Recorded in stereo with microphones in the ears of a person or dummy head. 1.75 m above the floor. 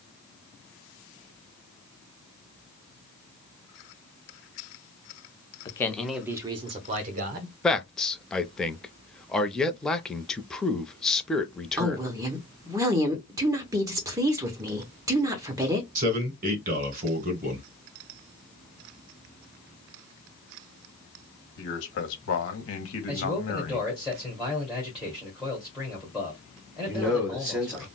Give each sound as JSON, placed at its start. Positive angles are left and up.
{"t": 5.7, "sound": "a man speaking", "side_deg": 20, "distance_m": 0.6}
{"t": 7.6, "sound": "a man speaking", "side_deg": 5, "distance_m": 0.5}
{"t": 11.8, "sound": "a woman speaking", "side_deg": -15, "distance_m": 0.9}
{"t": 15.9, "sound": "a man speaking", "side_deg": -45, "distance_m": 1.4}
{"t": 21.6, "sound": "a man speaking", "side_deg": 75, "distance_m": 1.1}
{"t": 23.1, "sound": "a man speaking", "side_deg": 0, "distance_m": 1.7}
{"t": 26.9, "sound": "a man speaking", "side_deg": -5, "distance_m": 1.9}